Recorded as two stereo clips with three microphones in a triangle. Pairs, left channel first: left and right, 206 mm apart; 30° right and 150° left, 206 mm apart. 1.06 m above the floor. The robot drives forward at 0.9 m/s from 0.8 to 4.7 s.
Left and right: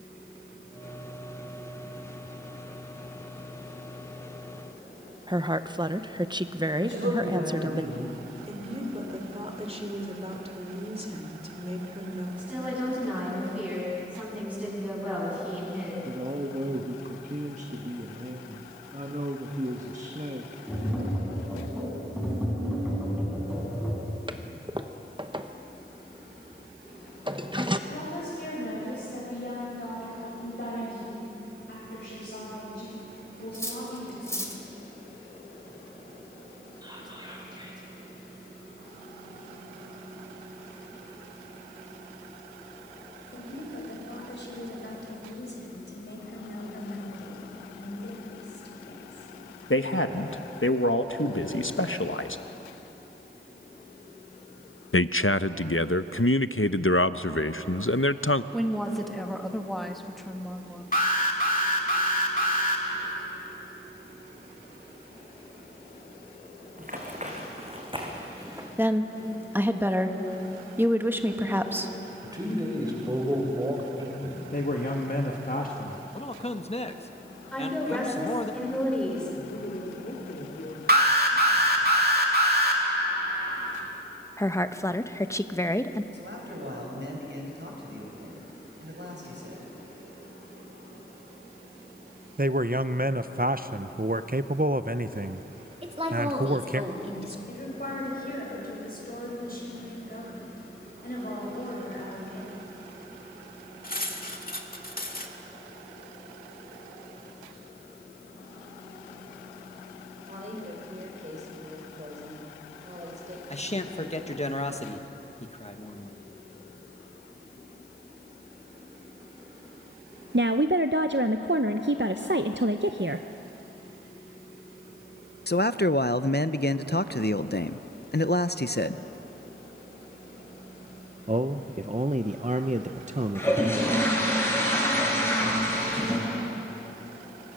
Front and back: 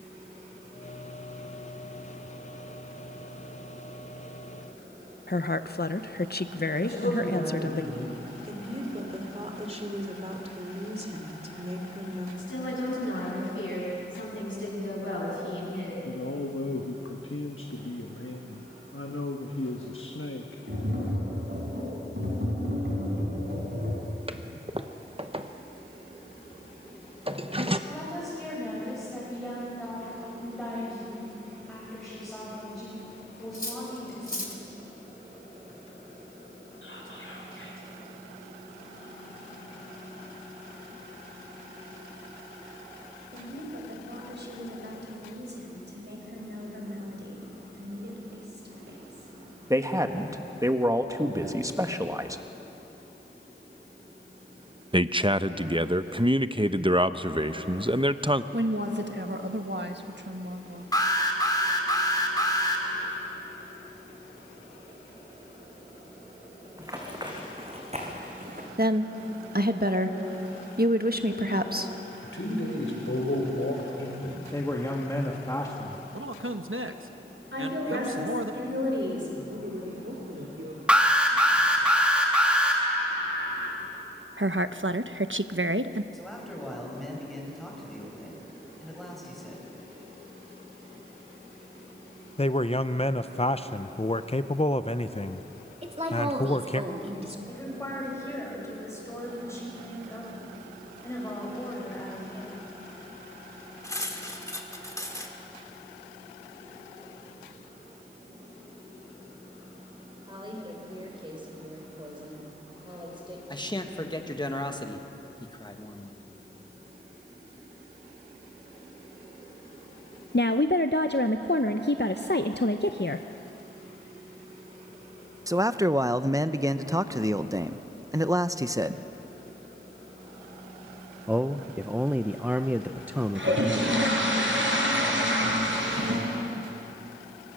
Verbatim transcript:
Her heart fluttered, her cheek varied, and her answer did the deed. But the thought that she was about to lose him to make her know. Still, I don't deny or fear some things didn't go well with he and his. But although he proclaims to be a man, I know that he is a snake. They hadn't. They were all too busy specializing. They chatted together, communicated their observations, and their tongue... When was it ever otherwise, returned Margot? Then, I had better. You would wish me, perhaps. Two days, Bobo walked. They were young men of costume. What all comes next? I feel restless and ill at ease. Her heart fluttered, her cheek varied, and... So after a while, the man began to talk to the old man. And at last he said... They were young men of fashion who were capable of anything. It's like and who were capable... It required a hero to the story which she can go. And of all glory rather than... I'll leave it for your case in your closing. I shan't forget your generosity, he cried warmly. Now, we better dodge around the corner and keep out of sight until they get here. So after a while, the man began to talk to the old dame, and at last he said, Oh, if only the army of the Potomac...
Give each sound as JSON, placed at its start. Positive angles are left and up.
{"t": 5.3, "sound": "a woman speaking", "azimuth_deg": -25, "distance_m": 0.8}
{"t": 6.8, "sound": "a man speaking", "azimuth_deg": -70, "distance_m": 5.0}
{"t": 8.5, "sound": "a woman speaking", "azimuth_deg": -150, "distance_m": 2.5}
{"t": 12.4, "sound": "a woman speaking", "azimuth_deg": -5, "distance_m": 8.0}
{"t": 16.1, "sound": "a man speaking", "azimuth_deg": -35, "distance_m": 1.3}
{"t": 20.7, "sound": "tapping", "azimuth_deg": -175, "distance_m": 6.0}
{"t": 24.3, "sound": "a toilet flushing", "azimuth_deg": -150, "distance_m": 0.9}
{"t": 27.9, "sound": "a woman speaking", "azimuth_deg": 60, "distance_m": 6.0}
{"t": 33.5, "sound": "cutlery clinking", "azimuth_deg": 15, "distance_m": 2.5}
{"t": 36.8, "sound": "whispering", "azimuth_deg": -20, "distance_m": 4.0}
{"t": 43.3, "sound": "a woman speaking", "azimuth_deg": 120, "distance_m": 4.5}
{"t": 49.7, "sound": "a man speaking", "azimuth_deg": 75, "distance_m": 1.1}
{"t": 54.9, "sound": "a man speaking", "azimuth_deg": 85, "distance_m": 0.6}
{"t": 58.5, "sound": "a woman speaking", "azimuth_deg": 180, "distance_m": 1.5}
{"t": 60.9, "sound": "an alarm", "azimuth_deg": 40, "distance_m": 2.0}
{"t": 66.8, "sound": "running footsteps", "azimuth_deg": -135, "distance_m": 4.0}
{"t": 68.8, "sound": "a woman speaking", "azimuth_deg": -170, "distance_m": 1.3}
{"t": 72.2, "sound": "a man speaking", "azimuth_deg": -20, "distance_m": 4.5}
{"t": 74.5, "sound": "a man speaking", "azimuth_deg": 45, "distance_m": 1.4}
{"t": 76.1, "sound": "a man speaking", "azimuth_deg": 150, "distance_m": 0.9}
{"t": 77.5, "sound": "a woman speaking", "azimuth_deg": 175, "distance_m": 4.0}
{"t": 79.3, "sound": "a man speaking", "azimuth_deg": 125, "distance_m": 3.0}
{"t": 80.9, "sound": "an alarm", "azimuth_deg": -125, "distance_m": 2.5}
{"t": 84.4, "sound": "a woman speaking", "azimuth_deg": 165, "distance_m": 0.8}
{"t": 86.1, "sound": "a man speaking", "azimuth_deg": -120, "distance_m": 5.5}
{"t": 92.4, "sound": "a man speaking", "azimuth_deg": -80, "distance_m": 0.6}
{"t": 95.8, "sound": "a woman speaking", "azimuth_deg": -150, "distance_m": 2.5}
{"t": 97.5, "sound": "a woman speaking", "azimuth_deg": 45, "distance_m": 6.5}
{"t": 103.8, "sound": "cutlery clinking", "azimuth_deg": 45, "distance_m": 1.7}
{"t": 110.2, "sound": "a woman speaking", "azimuth_deg": -145, "distance_m": 5.0}
{"t": 113.5, "sound": "a man speaking", "azimuth_deg": 35, "distance_m": 1.4}
{"t": 120.3, "sound": "a woman speaking", "azimuth_deg": -65, "distance_m": 0.6}
{"t": 125.5, "sound": "a man speaking", "azimuth_deg": 80, "distance_m": 0.6}
{"t": 131.3, "sound": "a man speaking", "azimuth_deg": -130, "distance_m": 0.5}
{"t": 133.3, "sound": "a toilet flushing", "azimuth_deg": 170, "distance_m": 4.0}